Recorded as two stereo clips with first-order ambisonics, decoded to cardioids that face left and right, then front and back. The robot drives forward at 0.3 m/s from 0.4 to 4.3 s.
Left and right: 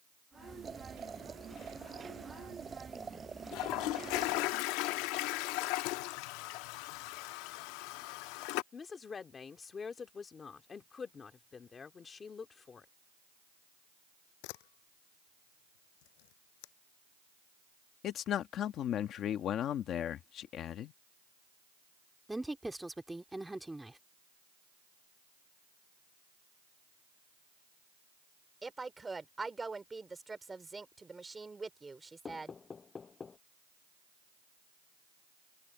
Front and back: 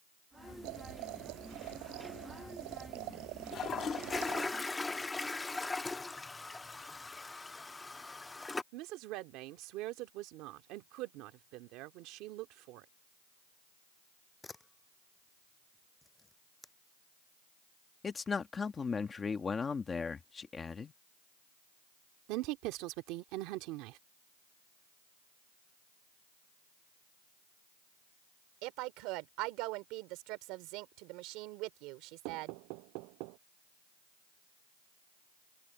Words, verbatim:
Missus Redmayne swears it was not, and could not have been there when she looked for it. It's not complimentary when I'm there, she added. Then take pistols with thee and a hunting knife. If I could, I'd go and feed the strips of zinc to the machine with you, she said.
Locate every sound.
0.6 s boiling: 165° right
3.5 s a toilet flushing: 55° left; by 8.6 s 80° left
8.7 s a woman speaking: 160° left
14.4 s a camera shutter: 80° left
18.0 s a man speaking: 65° left
22.3 s a woman speaking: 175° right
28.6 s a woman speaking: 170° right
32.2 s knocking: 160° left